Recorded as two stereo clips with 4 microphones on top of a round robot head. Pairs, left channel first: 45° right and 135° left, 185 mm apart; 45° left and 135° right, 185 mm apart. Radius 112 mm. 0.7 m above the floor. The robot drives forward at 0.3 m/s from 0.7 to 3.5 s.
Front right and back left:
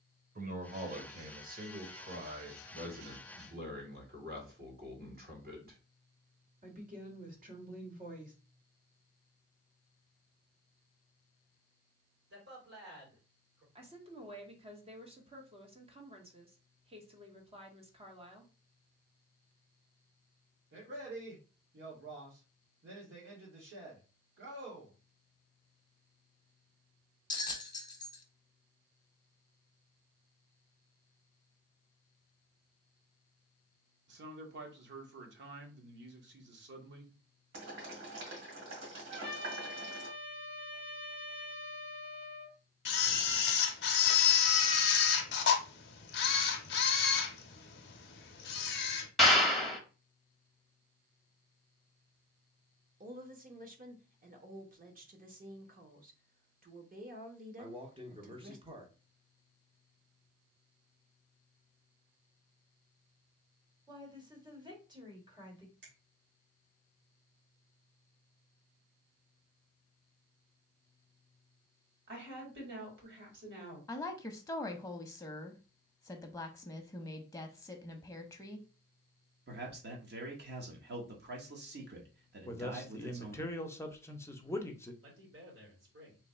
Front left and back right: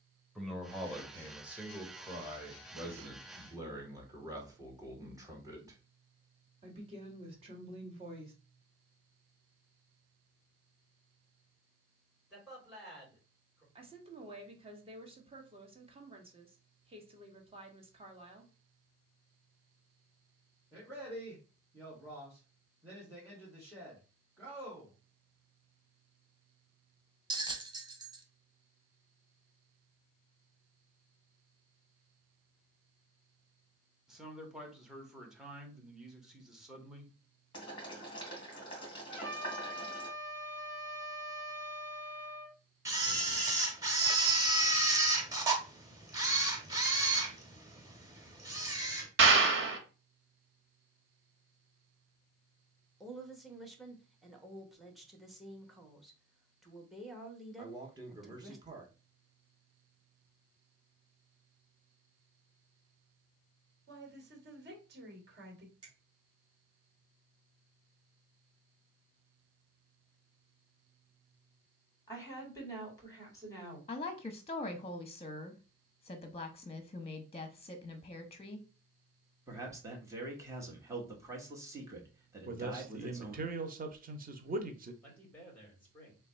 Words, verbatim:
From the hollow came a single cry, resonant, blaring like a wrathful golden trumpet. I began with trembling voice. Step up, lad. I sent them away because they were superfluous encumbrances, hastily replied Miss Carlyle. Get ready, yelled Ross. Then as they entered the shed, go! The sound of their pipes is heard for a time, then the music ceases suddenly. All of us Englishmen, and all pledged to the same cause, to obey our leader. I walked in Gramercy rest- Park. Why, this is a victory, cried the... I had been out perhaps an hour. I like your story, holy sir, said the blacksmith who made Death sit in a pear tree. Perhaps that very chasm held the priceless secret that had died with its own... the immaterial substances would exist. Plenty bear there in spring.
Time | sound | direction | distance
0.3 | a man speaking | 135° left | 1.3 m
6.6 | a woman speaking | 170° left | 1.7 m
12.3 | a man speaking | 135° left | 2.5 m
13.8 | a woman speaking | straight behind | 1.2 m
20.7 | a man speaking | 135° left | 1.8 m
27.3 | a bell | 90° right | 1.1 m
34.1 | a man speaking | 140° left | 1.2 m
37.5 | boiling | 110° left | 1.7 m
39.1 | a trumpet | 145° left | 2.5 m
42.9 | a camera shutter | 65° right | 0.6 m
49.2 | a clap | 135° right | 1.0 m
53.0 | a woman speaking | 135° left | 1.0 m
57.6 | a man speaking | 175° left | 1.2 m
63.9 | a woman speaking | 160° right | 1.5 m
65.8 | a finger snap | 160° left | 1.8 m
72.1 | a woman speaking | 120° left | 2 m
73.9 | a woman speaking | 15° left | 0.6 m
79.5 | a man speaking | 155° left | 1.3 m
82.5 | a man speaking | 120° right | 0.8 m
85.0 | a man speaking | 130° left | 2 m